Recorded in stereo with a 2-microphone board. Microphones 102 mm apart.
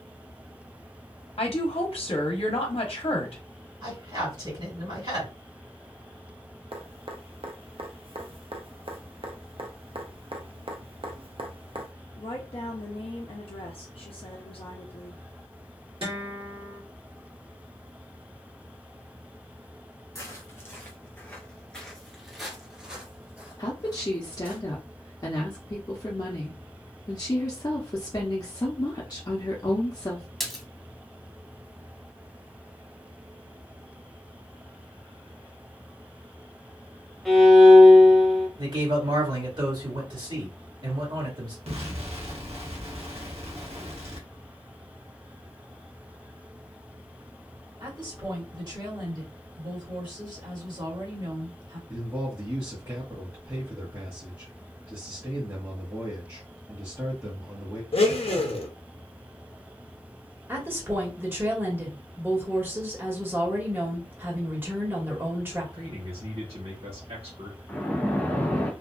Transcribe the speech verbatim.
I do hope, sir, you're not much hurt. I have taken it into my head. Write down the name and address, she said resignedly. How could she stand up and ask people for money when she herself was spending so much on her own self? They gave up marveling at those who went to sea and went on at themselves. At this point, the trail ended. Both horses, as was already known, it involved the use of capital to pay for their passage, to sustain them on the voyage, and to start them on the way. At this point, the trail ended. Both horses, as was already known, having returned on their own track. Training is needed to make us expert.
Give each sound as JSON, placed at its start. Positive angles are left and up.
{"t": 1.4, "sound": "a woman speaking", "side_deg": 65, "distance_m": 0.9}
{"t": 3.8, "sound": "a man speaking", "side_deg": -45, "distance_m": 1.9}
{"t": 6.7, "sound": "dripping", "side_deg": -55, "distance_m": 0.5}
{"t": 12.2, "sound": "a woman speaking", "side_deg": 60, "distance_m": 0.6}
{"t": 16.0, "sound": "a guitar", "side_deg": -55, "distance_m": 1.4}
{"t": 20.1, "sound": "footsteps", "side_deg": 30, "distance_m": 1.5}
{"t": 23.6, "sound": "a woman speaking", "side_deg": 40, "distance_m": 0.6}
{"t": 30.4, "sound": "a splash", "side_deg": 0, "distance_m": 0.7}
{"t": 37.2, "sound": "a violin", "side_deg": 5, "distance_m": 0.8}
{"t": 38.6, "sound": "a man speaking", "side_deg": -45, "distance_m": 1.8}
{"t": 41.7, "sound": "an explosion", "side_deg": -75, "distance_m": 0.8}
{"t": 47.8, "sound": "a woman speaking", "side_deg": -45, "distance_m": 1.7}
{"t": 51.9, "sound": "a man speaking", "side_deg": -20, "distance_m": 1.0}
{"t": 57.9, "sound": "a blender", "side_deg": 65, "distance_m": 0.6}
{"t": 60.5, "sound": "a woman speaking", "side_deg": -20, "distance_m": 1.4}
{"t": 65.7, "sound": "a man speaking", "side_deg": -60, "distance_m": 1.1}
{"t": 67.7, "sound": "a splash", "side_deg": 15, "distance_m": 0.6}